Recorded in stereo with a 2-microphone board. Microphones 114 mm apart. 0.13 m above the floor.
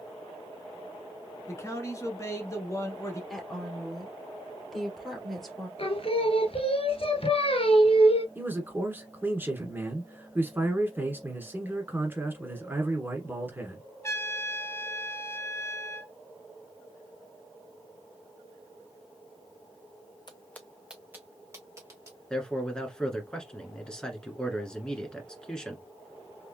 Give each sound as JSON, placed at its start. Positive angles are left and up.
{"t": 1.5, "sound": "a man speaking", "side_deg": 25, "distance_m": 1.3}
{"t": 3.3, "sound": "a woman speaking", "side_deg": 5, "distance_m": 2.5}
{"t": 5.8, "sound": "singing", "side_deg": 55, "distance_m": 0.9}
{"t": 8.3, "sound": "a man speaking", "side_deg": -20, "distance_m": 1.3}
{"t": 14.0, "sound": "a trumpet", "side_deg": 25, "distance_m": 1.0}
{"t": 20.3, "sound": "footsteps", "side_deg": 40, "distance_m": 0.6}
{"t": 22.3, "sound": "a man speaking", "side_deg": 5, "distance_m": 1.6}